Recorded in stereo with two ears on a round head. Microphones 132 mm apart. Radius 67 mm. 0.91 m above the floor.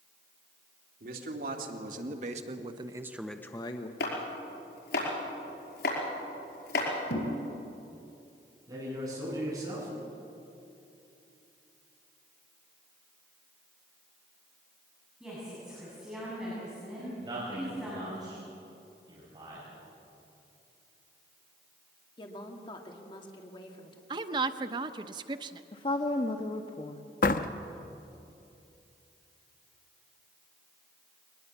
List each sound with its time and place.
1.0 s a man speaking: 70° right (ahead or behind), 3 m; by 3.9 s 40° left (ahead or behind), 1.2 m
4.0 s chopping: 80° left, 5.5 m
7.1 s a thud: 75° left (ahead or behind), 2.5 m
8.7 s a man speaking: 25° right (ahead or behind), 10 m
15.2 s a woman speaking: 5° right (ahead or behind), 7.5 m
17.2 s a man speaking: 30° right (ahead or behind), 5 m
22.2 s a woman speaking: 35° left (ahead or behind), 2 m
24.1 s a woman speaking: 30° right (ahead or behind), 0.8 m
25.7 s a woman speaking: 35° left (ahead or behind), 1.1 m
27.2 s a door slam: 60° left (ahead or behind), 1.0 m